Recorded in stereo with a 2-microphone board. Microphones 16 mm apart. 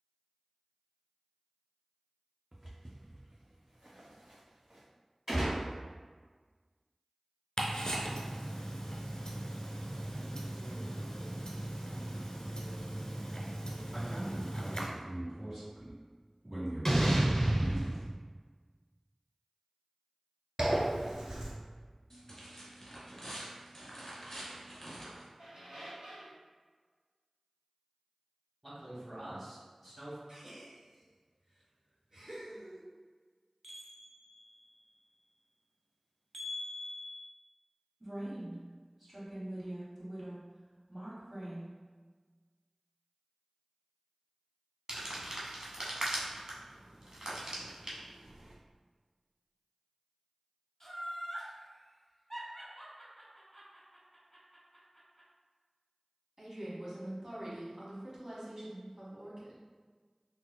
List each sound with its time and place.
2.5 s footsteps: 40° right (ahead or behind), 1.0 m; by 4.9 s 65° right (ahead or behind), 1.3 m
5.3 s a gunshot: 25° right (ahead or behind), 1.8 m
7.6 s ticking: 50° left (ahead or behind), 0.5 m
13.9 s a man speaking: 30° right (ahead or behind), 1.8 m
16.9 s an explosion: 25° left (ahead or behind), 0.8 m
20.6 s a zipper: 50° right (ahead or behind), 0.9 m
22.1 s tearing paper: 25° left (ahead or behind), 1.1 m
25.4 s a squeak: 60° right (ahead or behind), 1.8 m
28.6 s a man speaking: 10° right (ahead or behind), 1.3 m
30.3 s a gasp: 50° right (ahead or behind), 1.9 m
33.6 s a chime: 15° right (ahead or behind), 0.5 m
38.0 s a woman speaking: 15° right (ahead or behind), 1.2 m
44.9 s crumpling: 50° right (ahead or behind), 0.7 m
50.8 s laughter: 5° left (ahead or behind), 1.0 m
56.4 s a woman speaking: 45° right (ahead or behind), 1.3 m